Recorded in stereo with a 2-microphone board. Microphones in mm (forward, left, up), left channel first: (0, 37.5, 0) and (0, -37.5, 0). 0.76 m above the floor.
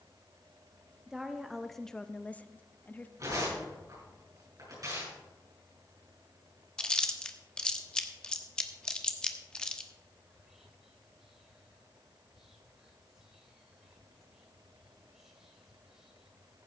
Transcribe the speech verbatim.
Daria Alexandrovna listened, and her...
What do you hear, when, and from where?
1.1 s a woman speaking: 10° right (ahead or behind), 0.9 m; by 3.1 s 20° left (ahead or behind), 0.9 m
3.2 s tearing paper: 50° right (ahead or behind), 7.5 m
6.8 s chewing: 10° left (ahead or behind), 1.0 m
10.3 s whispering: 5° right (ahead or behind), 2.5 m